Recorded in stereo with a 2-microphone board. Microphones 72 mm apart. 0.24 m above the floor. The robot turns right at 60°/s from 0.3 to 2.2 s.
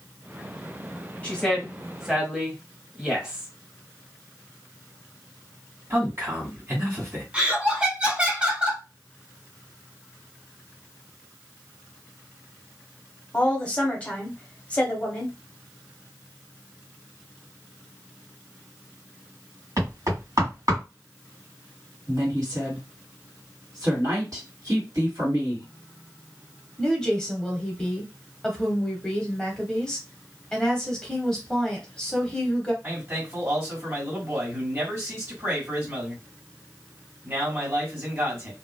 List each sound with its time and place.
1.2 s a woman speaking: 15° left (ahead or behind), 1.1 m; by 3.5 s 10° right (ahead or behind), 1.1 m
5.9 s a man speaking: 35° right (ahead or behind), 1.7 m
7.3 s laughter: 15° right (ahead or behind), 0.9 m
13.3 s a woman speaking: 20° left (ahead or behind), 0.9 m
19.8 s knocking: 50° right (ahead or behind), 1.6 m
22.1 s a woman speaking: 50° right (ahead or behind), 2 m
26.8 s a woman speaking: 10° left (ahead or behind), 1.0 m
32.8 s a man speaking: 35° right (ahead or behind), 2 m